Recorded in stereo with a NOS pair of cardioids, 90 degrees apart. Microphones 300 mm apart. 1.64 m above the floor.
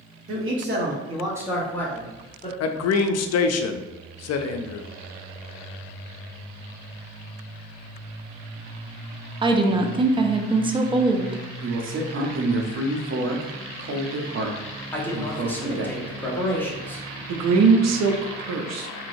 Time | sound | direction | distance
0.3 | a man speaking | 50° right | 1.2 m
2.6 | a man speaking | 55° left | 0.5 m
9.4 | a woman speaking | 15° right | 0.5 m
11.6 | a man speaking | 40° right | 0.9 m
14.9 | a man speaking | 5° left | 1.0 m
17.3 | a woman speaking | 60° right | 0.7 m